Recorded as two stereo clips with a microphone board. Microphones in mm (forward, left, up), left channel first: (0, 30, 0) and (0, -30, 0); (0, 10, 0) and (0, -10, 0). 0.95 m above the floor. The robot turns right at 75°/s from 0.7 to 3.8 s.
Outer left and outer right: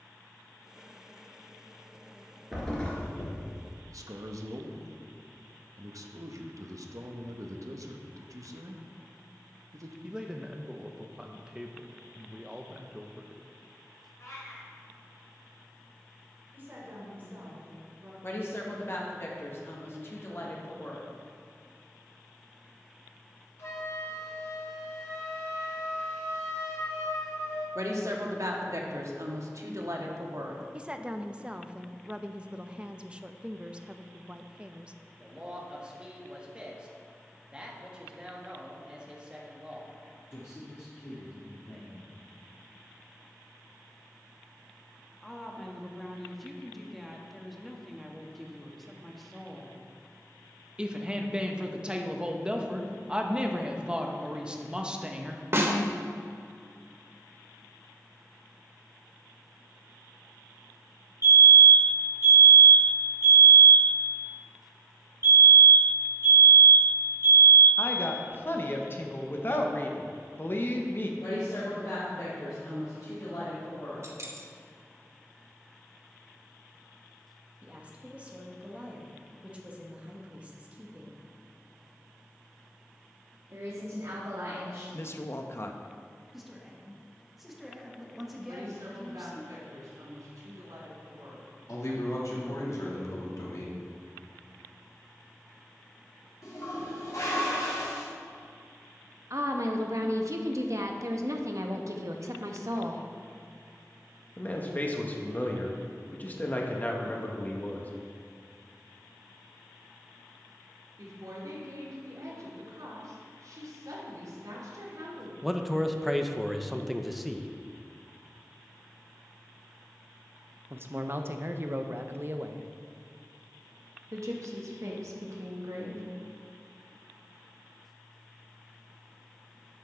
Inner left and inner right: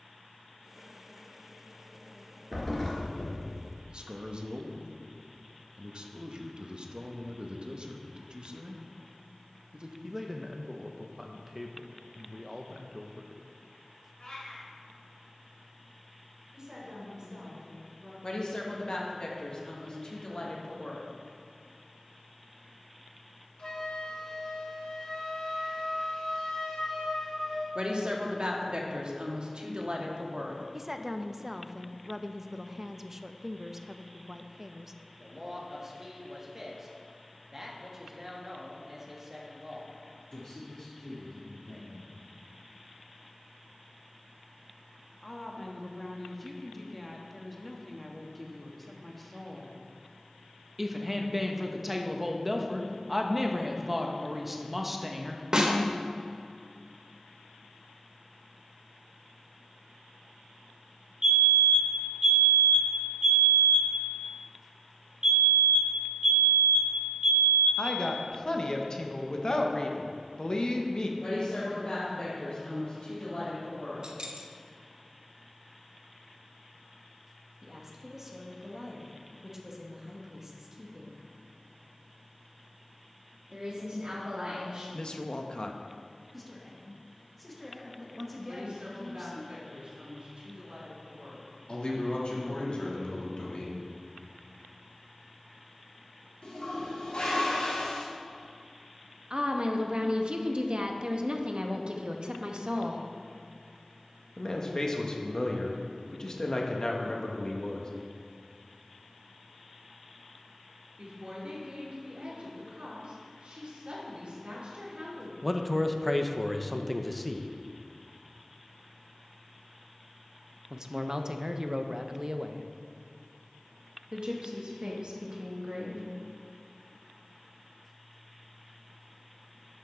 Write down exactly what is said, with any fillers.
Stars alone. An exposure to the starlight of the desert, did you say? He laid an envelope upon the table, and we all bent over it. He sat down himself. Ready to circle the bath, Victors, almost too delighted for work. Ready to circle the bath, Victors, almost too delighted for work. He sat down himself, and rubbing his little hands with short fingers covered with white hairs. The law of speed was fixed, that which is now known as his second law. Jesse explained in pain. Ah, my little brownie, if you can do that, there is nothing I won't give you except my soul. If it hadn't been for the tale of Old Duffer, I'd never have thought of Maurice the Mustanger. I got plenty of tingle without reading. Believe me. Ready, circle the bath, Victors, almost too delighted for work. He asked for the sword of Goliath, which was in the high priest's keeping. There isn't an alkali. Mister Walcott. Mister Anne. Sister Anne, once again. Ready, circle the bath, Victors, almost too delighted for work. I'll leave the eruption for Inter in the public domain. Ah, my little brownie, if you can do that, there is nothing I won't give you except my soul. The man's face was familiar, but just then I could not remember who he was. Before they gained the edge of the copse, she suddenly snatched her hand away. What a tourist prays for is something to see. Once more mounting her, he rode rapidly away. The gypsy's face became grave.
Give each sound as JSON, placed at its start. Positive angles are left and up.
{"t": 2.5, "sound": "a thud", "side_deg": -5, "distance_m": 2.5}
{"t": 3.9, "sound": "a man speaking", "side_deg": -65, "distance_m": 0.9}
{"t": 10.0, "sound": "a man speaking", "side_deg": -10, "distance_m": 0.6}
{"t": 14.2, "sound": "a cat meowing", "side_deg": 65, "distance_m": 2.5}
{"t": 16.5, "sound": "a woman speaking", "side_deg": -35, "distance_m": 3.0}
{"t": 18.2, "sound": "a woman speaking", "side_deg": 40, "distance_m": 1.4}
{"t": 23.6, "sound": "a flute", "side_deg": 55, "distance_m": 2.0}
{"t": 27.8, "sound": "a woman speaking", "side_deg": -60, "distance_m": 1.4}
{"t": 30.7, "sound": "a woman speaking", "side_deg": -20, "distance_m": 0.5}
{"t": 35.2, "sound": "a man speaking", "side_deg": -15, "distance_m": 1.6}
{"t": 40.3, "sound": "a man speaking", "side_deg": 50, "distance_m": 1.5}
{"t": 45.2, "sound": "a woman speaking", "side_deg": 0, "distance_m": 1.2}
{"t": 50.8, "sound": "a woman speaking", "side_deg": -15, "distance_m": 0.9}
{"t": 55.5, "sound": "a snare drum", "side_deg": -45, "distance_m": 1.2}
{"t": 61.2, "sound": "a fire alarm", "side_deg": -55, "distance_m": 2.5}
{"t": 67.8, "sound": "a woman speaking", "side_deg": 40, "distance_m": 1.0}
{"t": 71.2, "sound": "a woman speaking", "side_deg": 80, "distance_m": 4.0}
{"t": 74.0, "sound": "keys jangling", "side_deg": -50, "distance_m": 0.9}
{"t": 77.6, "sound": "a woman speaking", "side_deg": -20, "distance_m": 1.4}
{"t": 83.5, "sound": "a woman speaking", "side_deg": -60, "distance_m": 1.8}
{"t": 84.9, "sound": "a woman speaking", "side_deg": 45, "distance_m": 0.7}
{"t": 86.3, "sound": "a man speaking", "side_deg": 0, "distance_m": 1.6}
{"t": 88.5, "sound": "a woman speaking", "side_deg": -70, "distance_m": 3.5}
{"t": 91.7, "sound": "a man speaking", "side_deg": 60, "distance_m": 2.0}
{"t": 96.4, "sound": "a toilet flushing", "side_deg": 70, "distance_m": 2.5}
{"t": 99.3, "sound": "a woman speaking", "side_deg": -60, "distance_m": 0.9}
{"t": 104.4, "sound": "a man speaking", "side_deg": 30, "distance_m": 1.1}
{"t": 111.0, "sound": "a woman speaking", "side_deg": -80, "distance_m": 2.5}
{"t": 115.4, "sound": "a man speaking", "side_deg": 0, "distance_m": 0.6}
{"t": 120.7, "sound": "a man speaking", "side_deg": -40, "distance_m": 0.6}
{"t": 124.1, "sound": "a woman speaking", "side_deg": -60, "distance_m": 1.5}